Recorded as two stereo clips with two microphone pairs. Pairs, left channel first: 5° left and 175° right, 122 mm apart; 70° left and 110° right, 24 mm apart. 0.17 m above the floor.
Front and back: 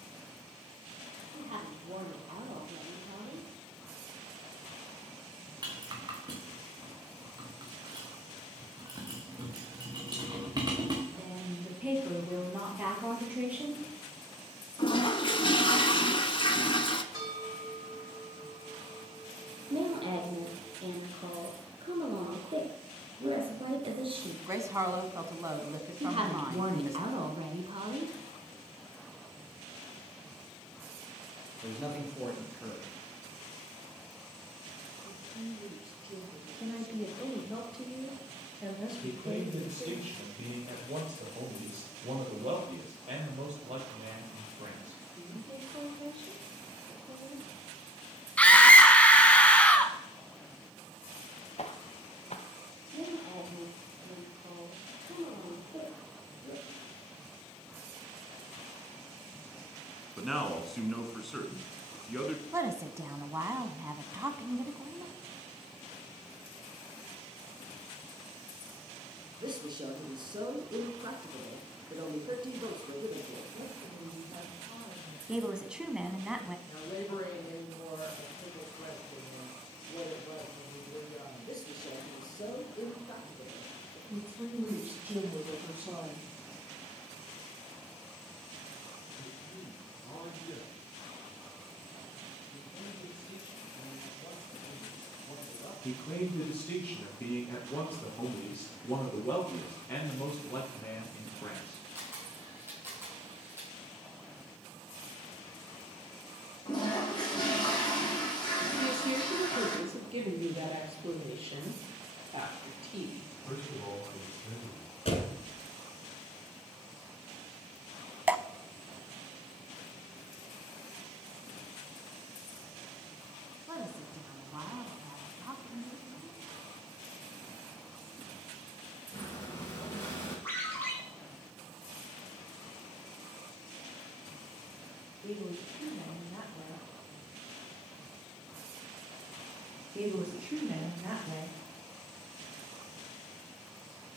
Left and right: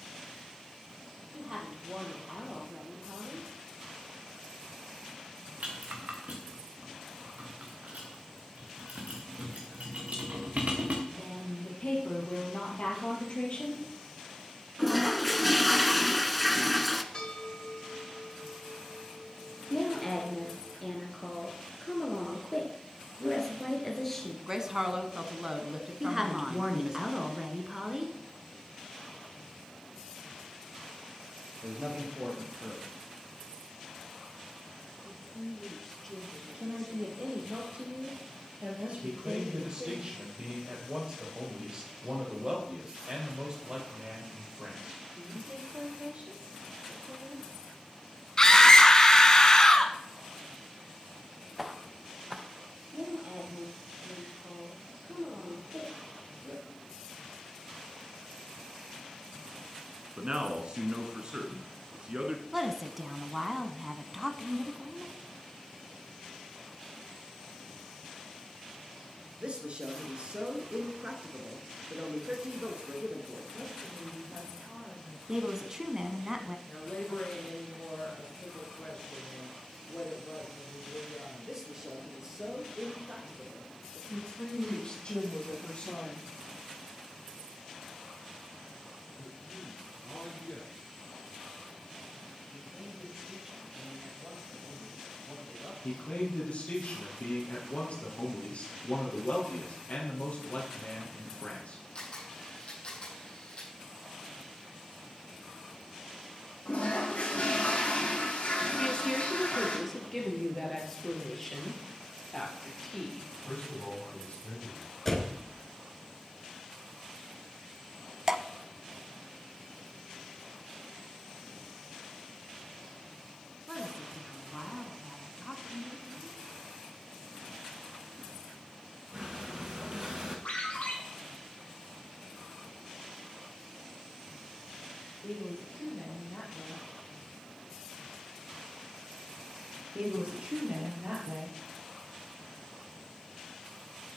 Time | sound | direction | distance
1.3 | a woman speaking | 170° right | 3.5 m
5.6 | a rattle | 120° right | 2.5 m
11.1 | a woman speaking | 110° left | 4 m
14.8 | a toilet flushing | 20° right | 0.7 m
17.1 | a bell | 125° left | 7.5 m
19.7 | a woman speaking | 150° left | 2.5 m
24.5 | a woman speaking | 140° right | 1.2 m
26.0 | a woman speaking | 175° right | 1.8 m
31.6 | a man speaking | 90° right | 3 m
35.0 | a woman speaking | 145° left | 3 m
36.5 | a woman speaking | 90° right | 3 m
39.0 | a man speaking | 165° right | 4.5 m
45.1 | a woman speaking | 125° right | 5.5 m
48.4 | a scream | 70° left | 1.3 m
51.6 | footsteps | 25° right | 1.5 m
52.9 | a woman speaking | 110° right | 4.5 m
60.2 | a man speaking | 85° right | 1.4 m
62.5 | a woman speaking | 175° left | 1.0 m
69.4 | a man speaking | 135° right | 2.0 m
73.5 | a woman speaking | 155° left | 4 m
75.3 | a woman speaking | 100° right | 1.2 m
76.7 | a woman speaking | 55° left | 2.5 m
81.5 | a man speaking | 50° right | 2.5 m
84.1 | a woman speaking | 110° left | 6.5 m
89.2 | a man speaking | 60° left | 3 m
92.5 | a man speaking | 40° right | 5 m
95.8 | a man speaking | 80° left | 4 m
102.0 | a camera shutter | 115° left | 5.5 m
106.7 | a toilet flushing | 55° left | 3.5 m
108.8 | a woman speaking | 150° left | 3.5 m
113.5 | a man speaking | 75° left | 7.5 m
115.0 | a door slam | 5° right | 1.7 m
118.3 | dripping | 115° right | 0.5 m
123.7 | a woman speaking | 130° left | 1.6 m
129.1 | breathing | 55° right | 3.5 m
130.4 | a ringtone | 80° left | 3.5 m
135.2 | a woman speaking | 70° left | 5.5 m
139.9 | a woman speaking | 95° right | 4 m